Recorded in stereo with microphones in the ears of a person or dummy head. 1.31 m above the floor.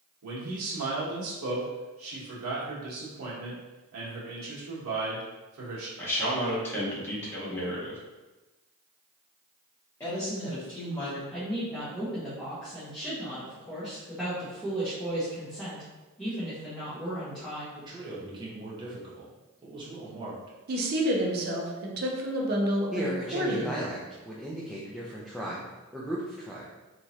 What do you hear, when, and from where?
0.2 s a man speaking: 85° right, 1.4 m
6.0 s a man speaking: 10° left (ahead or behind), 1.6 m
10.0 s a woman speaking: 15° left (ahead or behind), 1.5 m
11.3 s a woman speaking: centre (ahead or behind), 1.2 m
17.8 s a man speaking: 30° right (ahead or behind), 1.2 m
20.7 s a woman speaking: 50° right (ahead or behind), 0.9 m
22.9 s a man speaking: centre (ahead or behind), 0.5 m